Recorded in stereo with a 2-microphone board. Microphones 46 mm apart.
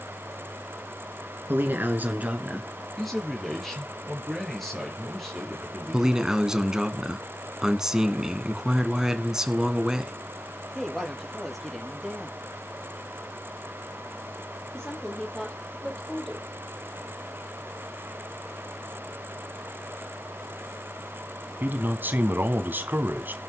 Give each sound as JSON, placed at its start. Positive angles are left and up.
{"t": 1.5, "sound": "a man speaking", "side_deg": -50, "distance_m": 3.5}
{"t": 3.0, "sound": "a man speaking", "side_deg": 5, "distance_m": 4.5}
{"t": 5.9, "sound": "a man speaking", "side_deg": -10, "distance_m": 2.0}
{"t": 10.8, "sound": "a woman speaking", "side_deg": 0, "distance_m": 5.5}
{"t": 14.7, "sound": "a woman speaking", "side_deg": 15, "distance_m": 7.0}
{"t": 21.6, "sound": "a man speaking", "side_deg": -45, "distance_m": 2.5}